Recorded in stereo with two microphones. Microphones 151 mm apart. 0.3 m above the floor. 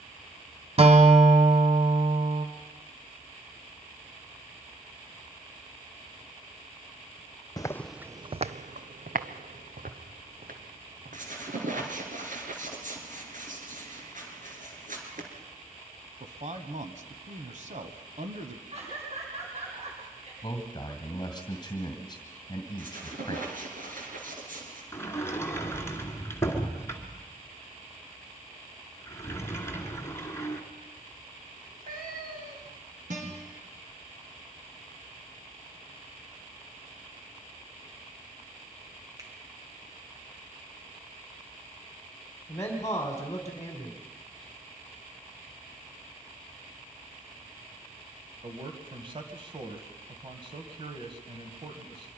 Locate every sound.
0.8 s a guitar: 45° right (ahead or behind), 1.9 m
7.6 s footsteps: 30° left (ahead or behind), 0.6 m; by 11.9 s 85° right, 3.5 m
11.1 s a squeak: 70° right (ahead or behind), 3 m
16.2 s a man speaking: 60° right (ahead or behind), 1.6 m
18.7 s laughter: 50° right (ahead or behind), 3.5 m
20.4 s a man speaking: 30° left (ahead or behind), 2.5 m
22.8 s a squeak: 80° right, 3.5 m
24.9 s a sliding door: 20° left (ahead or behind), 2 m
31.6 s a cat meowing: 70° right (ahead or behind), 5 m
33.1 s a guitar: 65° right (ahead or behind), 4 m
39.2 s a finger snap: 25° right (ahead or behind), 3.5 m
42.5 s a man speaking: 25° left (ahead or behind), 2.5 m
48.4 s a man speaking: 35° right (ahead or behind), 2 m